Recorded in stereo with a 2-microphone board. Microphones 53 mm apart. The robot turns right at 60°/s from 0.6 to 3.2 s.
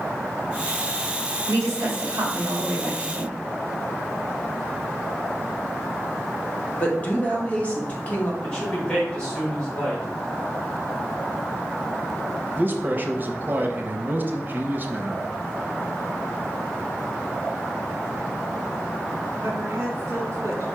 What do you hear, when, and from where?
1.5 s a woman speaking: 125° right, 2.5 m; by 3.3 s 20° right, 2.5 m
6.8 s a woman speaking: 25° left (ahead or behind), 1.9 m
8.4 s a man speaking: 20° left (ahead or behind), 3.5 m
12.5 s a man speaking: 35° right (ahead or behind), 1.0 m
19.4 s a woman speaking: 55° right (ahead or behind), 1.7 m